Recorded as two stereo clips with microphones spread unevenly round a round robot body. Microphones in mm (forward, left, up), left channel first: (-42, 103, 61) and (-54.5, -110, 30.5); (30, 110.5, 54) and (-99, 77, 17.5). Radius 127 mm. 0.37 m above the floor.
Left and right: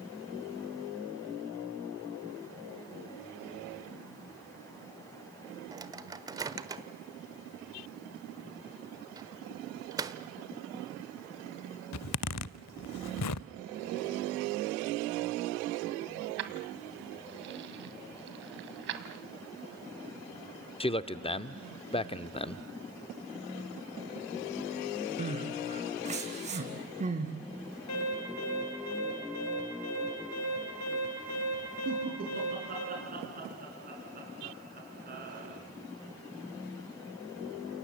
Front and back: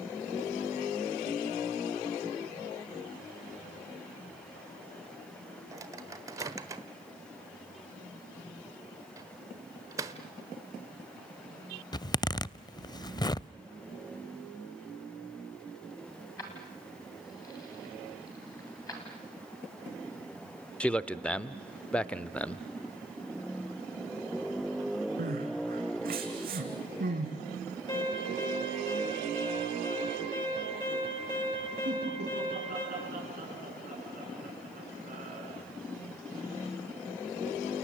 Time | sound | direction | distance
5.7 | a microwave | 145° right | 1.3 m
11.9 | a zipper | 80° left | 0.5 m
16.4 | keys jangling | 65° right | 2.0 m
20.8 | a man speaking | 125° left | 0.9 m
25.2 | crying | 155° right | 3.5 m
27.9 | an alarm | 70° left | 9.5 m
31.9 | laughter | 140° right | 5 m